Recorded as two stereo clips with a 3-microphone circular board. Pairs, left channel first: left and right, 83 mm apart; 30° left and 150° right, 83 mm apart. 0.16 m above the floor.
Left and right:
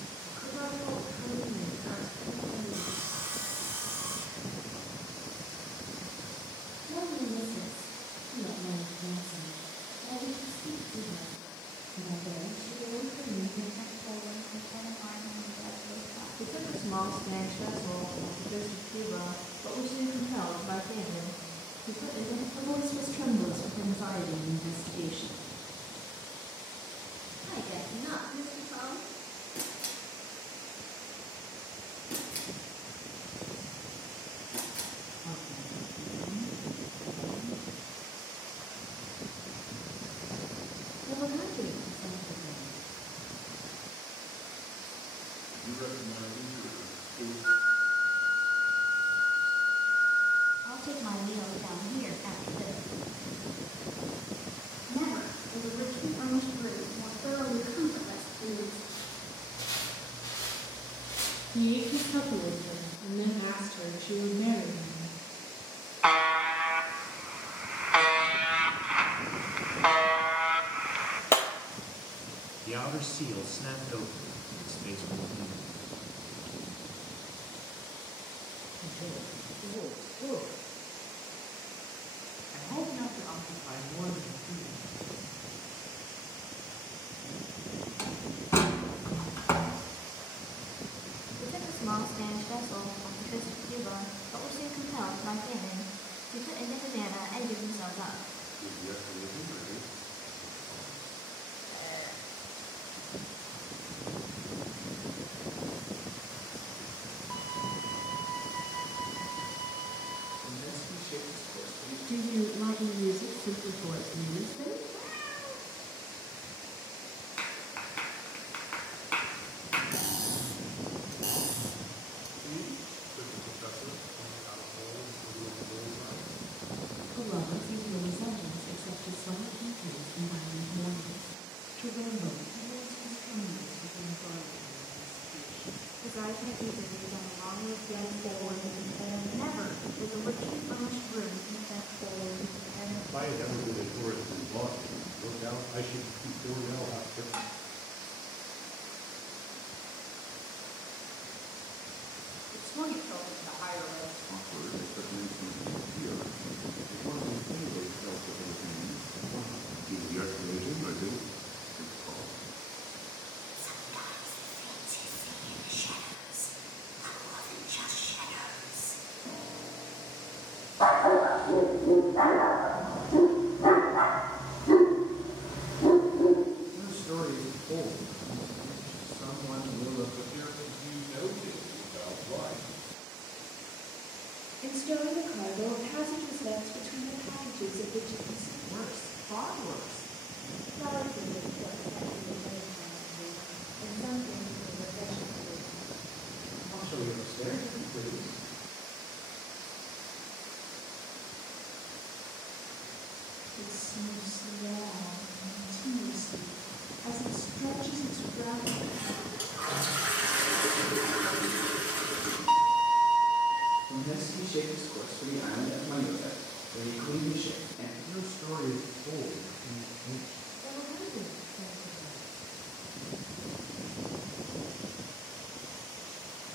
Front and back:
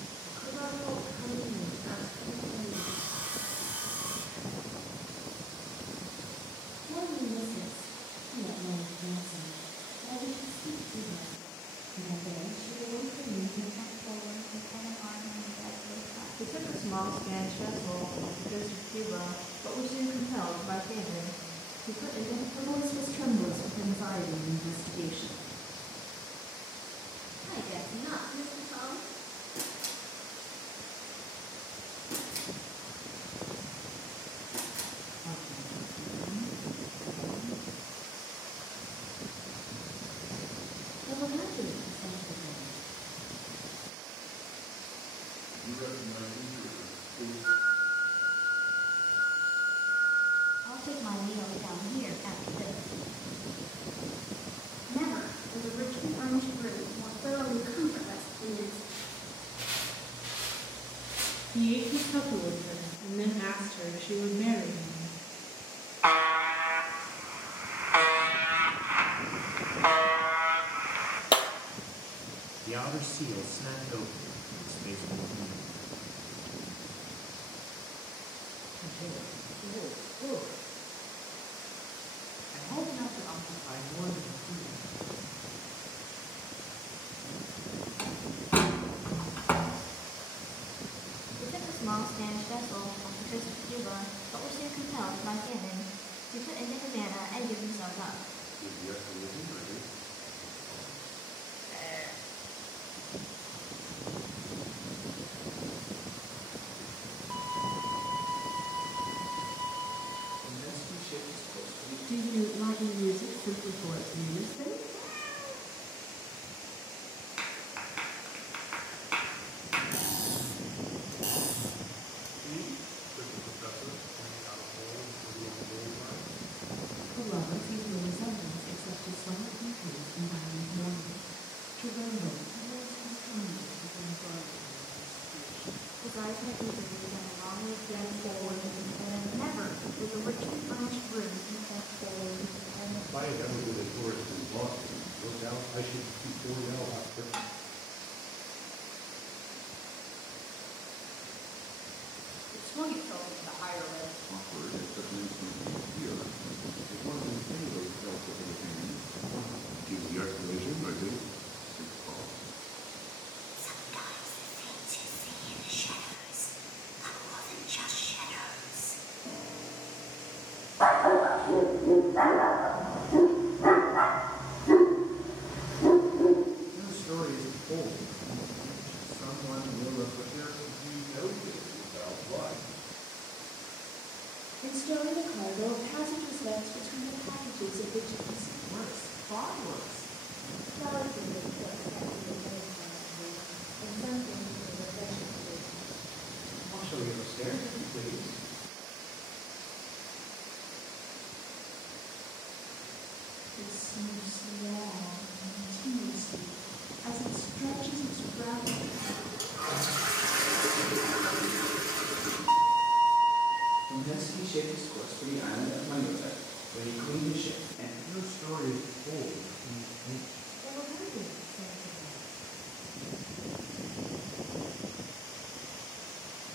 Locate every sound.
0.2 s a woman speaking: straight behind, 1.8 m
2.7 s sawing: 110° right, 0.5 m
6.8 s a woman speaking: 165° left, 3.5 m
13.8 s a woman speaking: 115° left, 1.1 m
16.4 s a woman speaking: 100° left, 1.3 m
22.6 s a woman speaking: 150° right, 1.0 m
27.4 s a woman speaking: 120° right, 2 m
29.6 s a camera shutter: 160° left, 2.5 m
35.2 s a woman speaking: 50° left, 1.9 m
41.1 s a woman speaking: 155° left, 2 m
45.5 s a man speaking: 175° right, 3.5 m
47.4 s a flute: 160° left, 0.6 m
50.6 s a woman speaking: 15° right, 1.4 m
54.9 s a woman speaking: 90° left, 3 m
58.9 s footsteps: 130° left, 2.5 m; by 62.5 s 155° left, 3.5 m
61.5 s a woman speaking: 105° left, 2.5 m
66.0 s a buzzer: 155° right, 0.7 m
71.3 s breaking glass: 35° left, 0.6 m
72.7 s a man speaking: 170° left, 1.3 m
78.8 s a man speaking: 140° left, 2 m
82.5 s a man speaking: 40° left, 1.5 m
88.0 s a door slam: 80° left, 0.9 m
91.4 s a woman speaking: 75° left, 1.0 m
98.4 s a man speaking: 30° left, 1.2 m
101.7 s a squeak: 100° left, 0.5 m
107.3 s a violin: 170° left, 1.8 m
110.4 s a man speaking: 145° left, 3 m
112.1 s a woman speaking: 20° right, 1.0 m
114.9 s a cat meowing: 170° left, 4 m
117.4 s a clap: 145° left, 1.1 m
119.9 s cutlery clinking: 70° left, 1.1 m
122.4 s a man speaking: 90° right, 1.3 m
127.2 s a woman speaking: 5° right, 1.7 m
132.5 s a woman speaking: 175° left, 1.6 m
136.0 s a woman speaking: 150° right, 1.4 m
137.9 s a woman speaking: 145° left, 4 m
139.3 s a woman speaking: 115° left, 1.2 m
141.7 s a woman speaking: 160° right, 2 m
143.1 s a man speaking: 145° right, 1.9 m
147.3 s dishes clattering: 60° right, 0.8 m
152.5 s a woman speaking: 70° left, 1.4 m
154.3 s a man speaking: 135° left, 2.5 m
159.7 s a man speaking: 70° right, 1.1 m
163.6 s whispering: 45° right, 1.7 m
169.2 s a piano: 120° left, 2.5 m
170.8 s a dog barking: 95° left, 2 m
176.7 s a man speaking: 130° right, 1.2 m
180.2 s a man speaking: 170° left, 3 m
184.6 s a woman speaking: 160° right, 3 m
188.6 s a woman speaking: 170° left, 1.9 m
190.7 s a woman speaking: 170° right, 4 m
196.7 s a man speaking: 115° left, 3 m
203.6 s a woman speaking: 95° left, 2 m
208.7 s a toilet flushing: 150° right, 1.2 m
212.5 s a violin: 160° right, 0.6 m
213.9 s a man speaking: 140° left, 3 m
218.0 s a man speaking: 130° right, 1.8 m
220.6 s a woman speaking: 145° left, 3.5 m